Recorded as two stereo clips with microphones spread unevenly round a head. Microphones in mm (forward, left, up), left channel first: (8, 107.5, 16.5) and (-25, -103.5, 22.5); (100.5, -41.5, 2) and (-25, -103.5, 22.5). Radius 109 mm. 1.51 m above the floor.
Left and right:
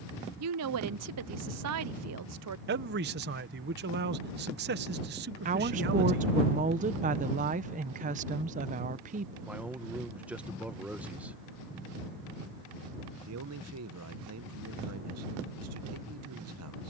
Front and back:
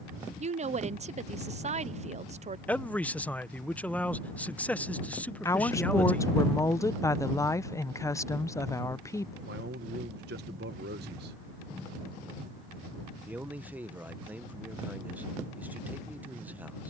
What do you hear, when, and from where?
0.4 s a woman speaking: 110° right
2.7 s a man speaking: 55° right
5.5 s a woman speaking: 45° right
9.5 s a man speaking: 175° left
13.3 s a man speaking: 75° right